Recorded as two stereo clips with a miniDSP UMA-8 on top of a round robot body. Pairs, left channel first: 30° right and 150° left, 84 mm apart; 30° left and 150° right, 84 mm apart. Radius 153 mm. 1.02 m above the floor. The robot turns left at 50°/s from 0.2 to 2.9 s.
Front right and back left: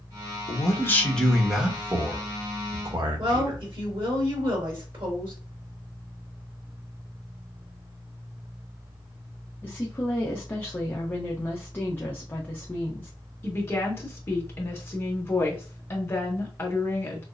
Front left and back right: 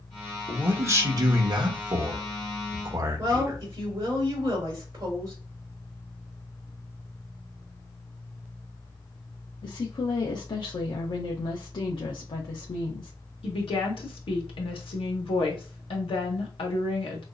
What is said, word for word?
What is she doing that for? Inquired Well, Peter. if you will, you will, I suppose. The sequelae especially are rendered less dangerous by this means. He began to speak in a singing voice, and then, uttering a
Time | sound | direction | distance
0.5 | a man speaking | 75° right | 1.3 m
3.2 | a woman speaking | 160° left | 3 m
9.6 | a woman speaking | 35° left | 0.9 m
13.4 | a woman speaking | 30° left | 1.5 m